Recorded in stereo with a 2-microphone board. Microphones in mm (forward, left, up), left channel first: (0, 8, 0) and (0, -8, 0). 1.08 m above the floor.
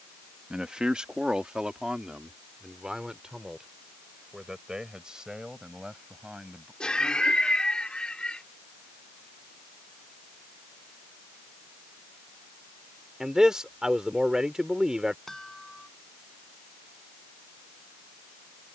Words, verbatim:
And a fierce quarrel fell upon them, and violent tumult, for that they had sailed and left behind the And this I was the more ready to believe after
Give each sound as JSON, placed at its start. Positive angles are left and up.
{"t": 0.5, "sound": "a man speaking", "side_deg": -70}
{"t": 6.8, "sound": "laughter", "side_deg": 80}
{"t": 13.2, "sound": "a man speaking", "side_deg": -50}
{"t": 15.3, "sound": "a chime", "side_deg": 20}